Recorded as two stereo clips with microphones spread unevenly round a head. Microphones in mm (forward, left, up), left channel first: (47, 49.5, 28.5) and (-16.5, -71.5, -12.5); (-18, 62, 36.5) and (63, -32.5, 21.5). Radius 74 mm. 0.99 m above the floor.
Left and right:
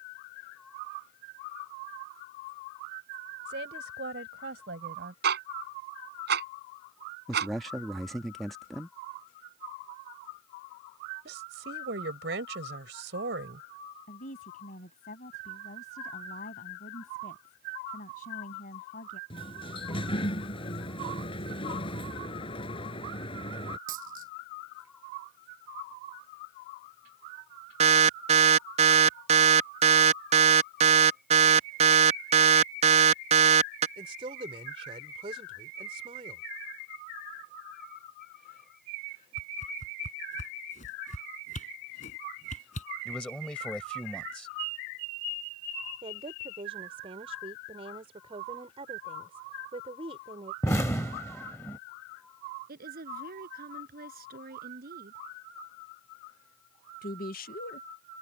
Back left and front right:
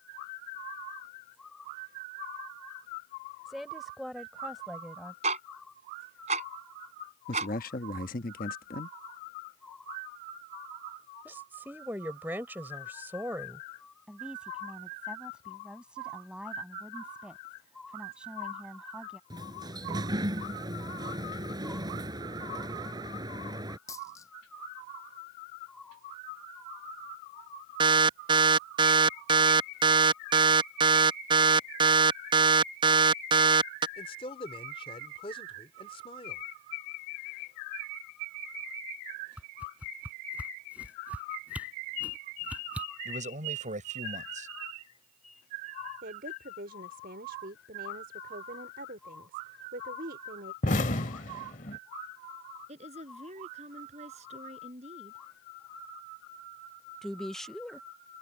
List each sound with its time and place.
3.5 s a woman speaking: 140° right
5.2 s ticking: 100° right
7.3 s a man speaking: 155° left
11.2 s a woman speaking: 130° right
14.1 s a woman speaking: 35° left
19.3 s a sliding door: 10° left
23.9 s a dropped coin: 160° right
27.8 s an alarm: 95° right
34.0 s a man speaking: 175° right
39.4 s a whoosh: 30° left
43.0 s a man speaking: 20° right
46.0 s a woman speaking: 65° right
50.6 s an explosion: 125° left
52.7 s a woman speaking: 95° right
57.0 s a woman speaking: 40° left